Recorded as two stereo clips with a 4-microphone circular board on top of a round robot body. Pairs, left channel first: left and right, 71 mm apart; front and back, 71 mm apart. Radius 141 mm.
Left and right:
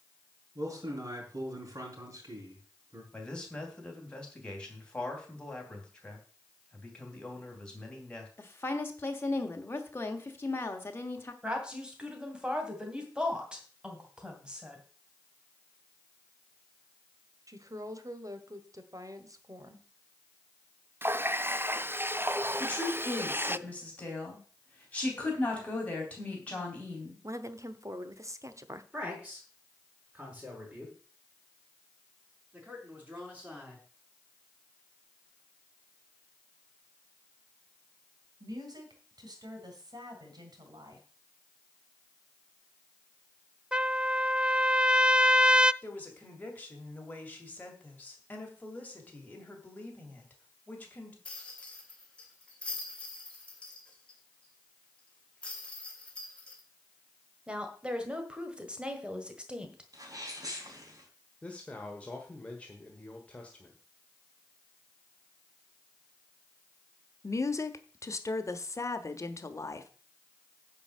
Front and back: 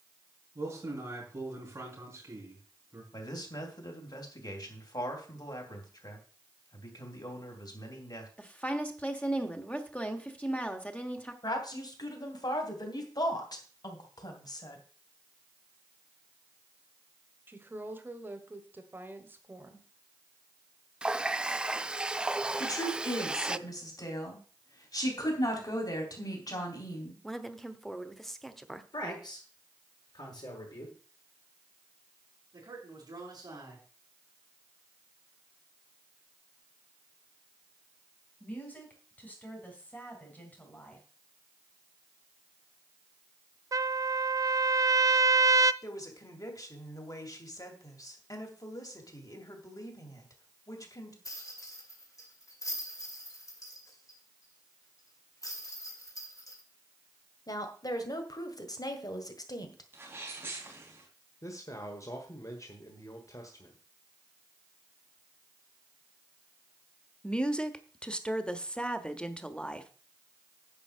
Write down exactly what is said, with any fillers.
Wilson and I pulled in front on ski. By this method of investigation, far from the labyrinth trap, I've become the owner of as many nests. The finest place in England, worth going fifty miles at any time. Perhaps you scooted them farther than you thought, Uncle Clem said. She curled her lip with defiant scorn. The truth is, said Missus Dale, she could not go there to meet John Ean. One of them came forward with a sketch of our... Franks, Conseil rebuked. The curtain was drawn aside. Music to stir the savage into life. There was a conviction in the way she said this, and a felicity in her believing it, which can... Now, there is no proof that Snaefell is extinct. This vow is often mentioned in the Old Testament. Music to stir the savage into life.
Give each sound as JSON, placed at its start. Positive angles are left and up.
{"t": 0.6, "sound": "a man speaking", "azimuth_deg": -135, "distance_m": 5.0}
{"t": 3.1, "sound": "a man speaking", "azimuth_deg": 15, "distance_m": 3.5}
{"t": 8.4, "sound": "a woman speaking", "azimuth_deg": 55, "distance_m": 1.7}
{"t": 11.4, "sound": "a woman speaking", "azimuth_deg": -15, "distance_m": 2.5}
{"t": 17.5, "sound": "a woman speaking", "azimuth_deg": -125, "distance_m": 1.8}
{"t": 21.0, "sound": "a running tap", "azimuth_deg": -115, "distance_m": 0.6}
{"t": 22.6, "sound": "a woman speaking", "azimuth_deg": 20, "distance_m": 4.0}
{"t": 27.2, "sound": "a woman speaking", "azimuth_deg": -85, "distance_m": 1.2}
{"t": 28.9, "sound": "a man speaking", "azimuth_deg": -15, "distance_m": 5.0}
{"t": 32.5, "sound": "a man speaking", "azimuth_deg": -155, "distance_m": 5.0}
{"t": 38.4, "sound": "a woman speaking", "azimuth_deg": -70, "distance_m": 3.5}
{"t": 43.7, "sound": "a trumpet", "azimuth_deg": -165, "distance_m": 0.5}
{"t": 45.8, "sound": "a woman speaking", "azimuth_deg": 25, "distance_m": 3.0}
{"t": 51.2, "sound": "a rattle", "azimuth_deg": 20, "distance_m": 2.5}
{"t": 57.5, "sound": "a woman speaking", "azimuth_deg": -15, "distance_m": 1.9}
{"t": 59.9, "sound": "a sneeze", "azimuth_deg": -120, "distance_m": 4.0}
{"t": 61.4, "sound": "a man speaking", "azimuth_deg": 20, "distance_m": 1.7}
{"t": 67.2, "sound": "a woman speaking", "azimuth_deg": 70, "distance_m": 1.3}